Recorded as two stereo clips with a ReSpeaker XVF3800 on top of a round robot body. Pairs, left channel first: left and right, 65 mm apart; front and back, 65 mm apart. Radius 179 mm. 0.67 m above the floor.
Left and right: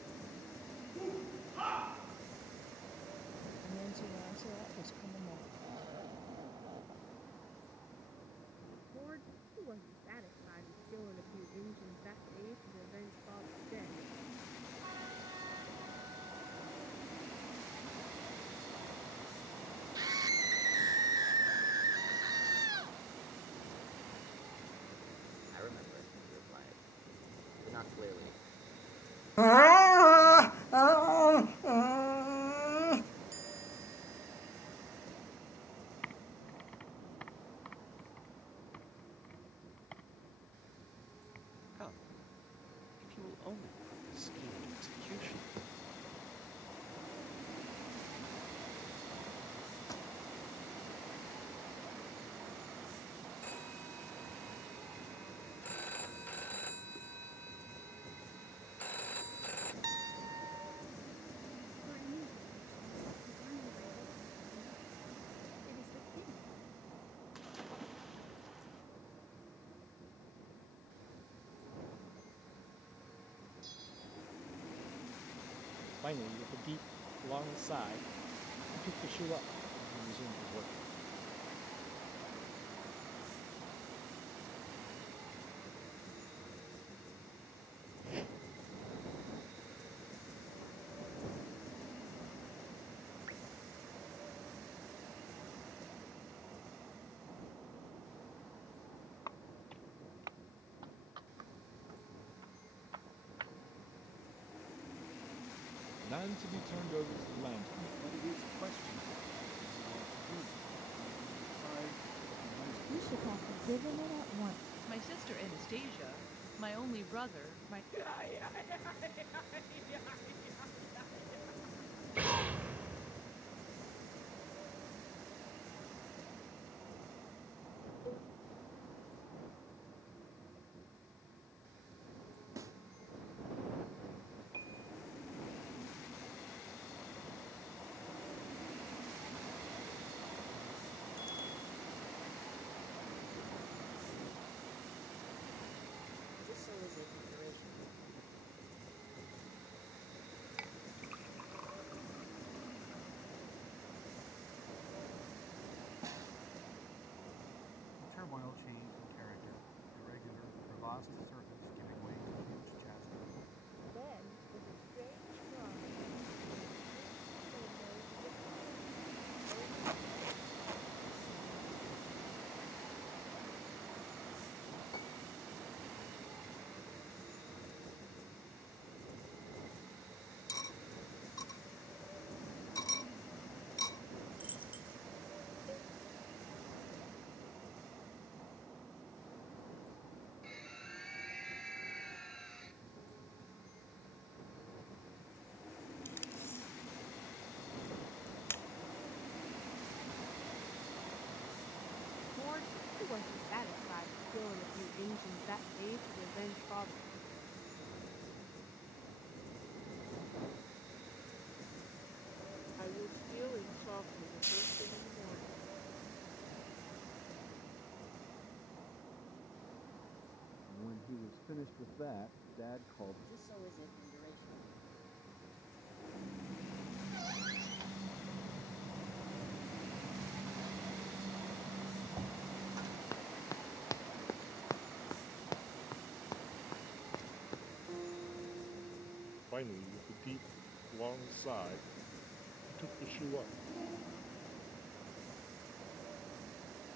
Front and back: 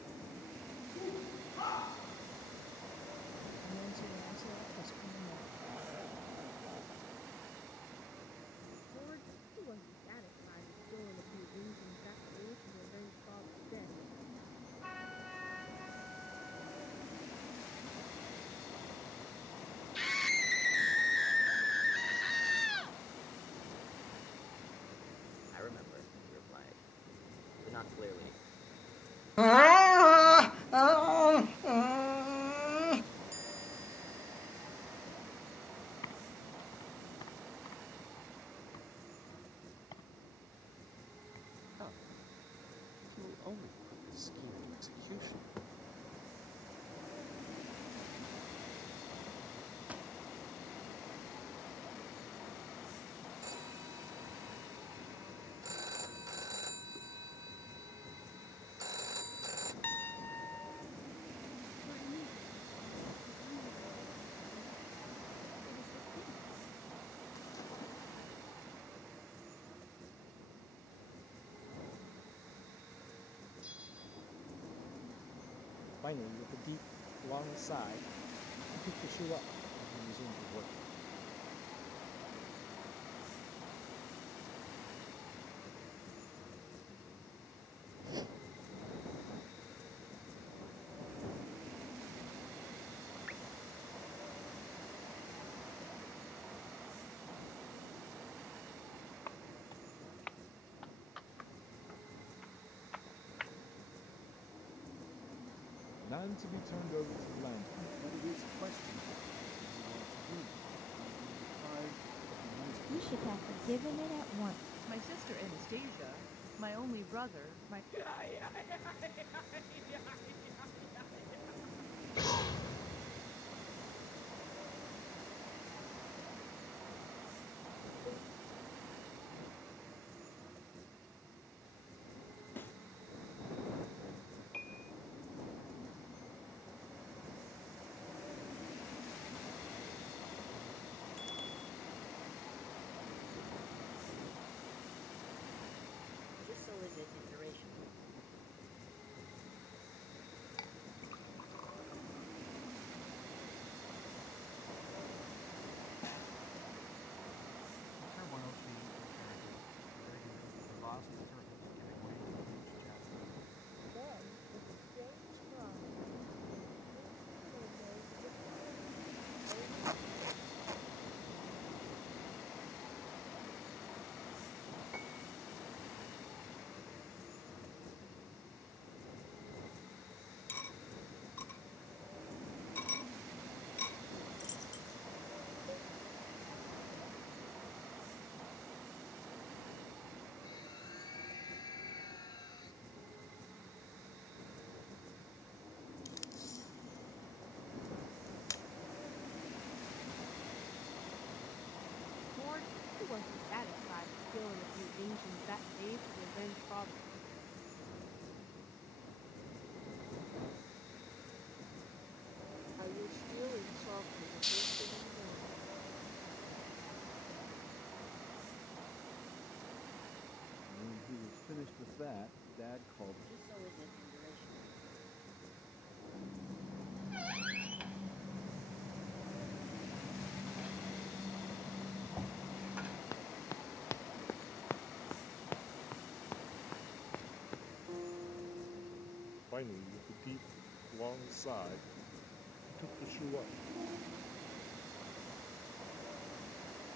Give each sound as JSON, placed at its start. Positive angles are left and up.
{"t": 0.9, "sound": "a shout", "azimuth_deg": 15}
{"t": 3.6, "sound": "a woman speaking", "azimuth_deg": 15}
{"t": 5.5, "sound": "a zipper", "azimuth_deg": -115}
{"t": 8.9, "sound": "a woman speaking", "azimuth_deg": -30}
{"t": 14.8, "sound": "a flute", "azimuth_deg": -95}
{"t": 19.9, "sound": "a scream", "azimuth_deg": -85}
{"t": 25.5, "sound": "a man speaking", "azimuth_deg": -50}
{"t": 29.4, "sound": "crying", "azimuth_deg": 75}
{"t": 33.3, "sound": "a chime", "azimuth_deg": -135}
{"t": 36.0, "sound": "typing on a keyboard", "azimuth_deg": 20}
{"t": 41.8, "sound": "a man speaking", "azimuth_deg": -170}
{"t": 45.6, "sound": "a thud", "azimuth_deg": -80}
{"t": 49.9, "sound": "a pop", "azimuth_deg": 115}
{"t": 53.4, "sound": "a phone ringing", "azimuth_deg": 155}
{"t": 59.8, "sound": "a piano", "azimuth_deg": -60}
{"t": 61.9, "sound": "a woman speaking", "azimuth_deg": -40}
{"t": 67.3, "sound": "a splash", "azimuth_deg": -5}
{"t": 73.6, "sound": "a bell", "azimuth_deg": -110}
{"t": 76.0, "sound": "a man speaking", "azimuth_deg": -15}
{"t": 88.0, "sound": "a whoosh", "azimuth_deg": -160}
{"t": 93.3, "sound": "dripping", "azimuth_deg": -105}
{"t": 99.3, "sound": "footsteps", "azimuth_deg": 65}
{"t": 106.0, "sound": "a man speaking", "azimuth_deg": -10}
{"t": 108.0, "sound": "a man speaking", "azimuth_deg": -165}
{"t": 112.9, "sound": "a woman speaking", "azimuth_deg": -105}
{"t": 114.9, "sound": "a woman speaking", "azimuth_deg": 170}
{"t": 117.9, "sound": "laughter", "azimuth_deg": 45}
{"t": 122.2, "sound": "an explosion", "azimuth_deg": -20}
{"t": 128.1, "sound": "a cowbell", "azimuth_deg": 60}
{"t": 132.6, "sound": "a snare drum", "azimuth_deg": -55}
{"t": 134.5, "sound": "a piano", "azimuth_deg": -80}
{"t": 141.2, "sound": "a bicycle bell", "azimuth_deg": 85}
{"t": 146.4, "sound": "a man speaking", "azimuth_deg": -120}
{"t": 150.6, "sound": "a clink", "azimuth_deg": -20}
{"t": 156.0, "sound": "a snare drum", "azimuth_deg": -50}
{"t": 158.0, "sound": "a man speaking", "azimuth_deg": 50}
{"t": 163.9, "sound": "a woman speaking", "azimuth_deg": -150}
{"t": 169.5, "sound": "tape being pulled", "azimuth_deg": -140}
{"t": 174.9, "sound": "a piano", "azimuth_deg": 110}
{"t": 180.5, "sound": "cutlery clinking", "azimuth_deg": 60}
{"t": 184.3, "sound": "a dropped coin", "azimuth_deg": -25}
{"t": 185.7, "sound": "a cowbell", "azimuth_deg": -165}
{"t": 190.4, "sound": "a scream", "azimuth_deg": 10}
{"t": 196.1, "sound": "tape being pulled", "azimuth_deg": 40}
{"t": 202.4, "sound": "a woman speaking", "azimuth_deg": 45}
{"t": 212.8, "sound": "a woman speaking", "azimuth_deg": 150}
{"t": 214.4, "sound": "a hiss", "azimuth_deg": 80}
{"t": 220.7, "sound": "a man speaking", "azimuth_deg": 70}
{"t": 223.3, "sound": "a man speaking", "azimuth_deg": 110}
{"t": 226.1, "sound": "a squeak", "azimuth_deg": -110}
{"t": 233.1, "sound": "running footsteps", "azimuth_deg": 45}
{"t": 237.9, "sound": "a guitar", "azimuth_deg": -160}
{"t": 239.5, "sound": "a man speaking", "azimuth_deg": 30}
{"t": 243.7, "sound": "a shout", "azimuth_deg": 175}